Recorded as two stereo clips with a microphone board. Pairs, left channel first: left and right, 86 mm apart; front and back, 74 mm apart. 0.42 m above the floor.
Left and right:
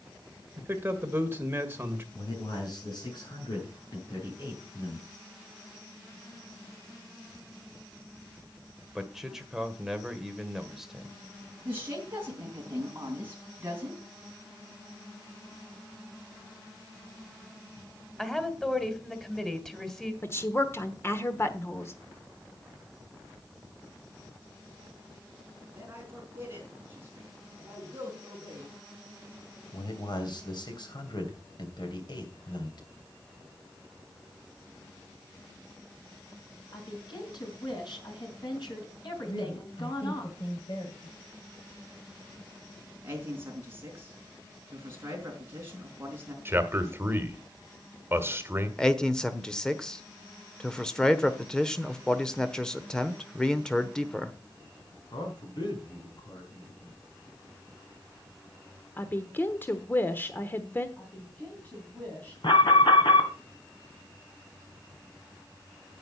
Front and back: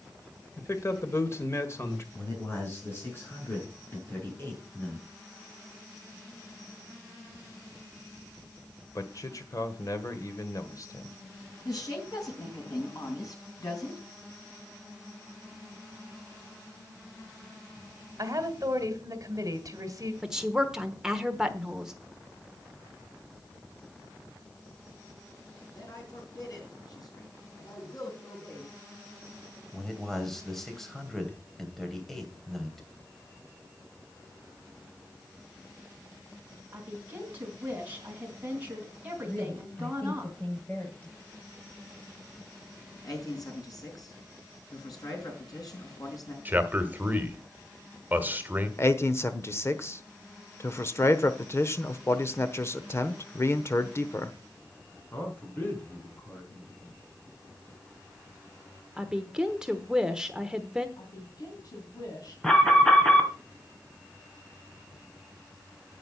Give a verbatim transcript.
I picked up the boots and mitts on the... When it was the six hundred thirty-eighth minute. But Chichikov never even noticed him. The Sheikh doesn't make a thing honest, does he? I have authority from the committee to receive... But she worked on at her buttonholes. Then I forbid it, she speaks, and I will obey. When it was the six hundred thirty-eighth minute. I begin to wish I had ventured everything and gone off. eighteen seventy-six. To frustrate repetition of what is necessary. Chapter three. A string. eighteen seventy-six. To frustrate repetition of Body Snatcher's attempt, reinterred deeper. God forbid. I begin to wish I had been. I begin to wish.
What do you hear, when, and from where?
0.6 s a man speaking: 35° right, 1.8 m
2.1 s a man speaking: 60° left, 6 m
8.9 s a man speaking: 5° right, 1.5 m
11.7 s a woman speaking: 30° right, 3.5 m
18.2 s a woman speaking: 175° left, 1.9 m
20.2 s a woman speaking: 105° left, 1.2 m
25.8 s a man speaking: 30° right, 4.5 m
29.7 s a man speaking: 85° left, 2.5 m
36.7 s a woman speaking: 115° left, 3.5 m
39.2 s a woman speaking: 70° left, 8 m
43.0 s a man speaking: 30° right, 4 m
46.5 s a man speaking: 130° right, 1.5 m
48.8 s a man speaking: 15° left, 1.0 m
55.1 s a man speaking: 60° left, 4.5 m
59.0 s a woman speaking: 110° left, 0.9 m
61.0 s a woman speaking: 25° left, 3 m
62.4 s an alarm: 80° left, 2.5 m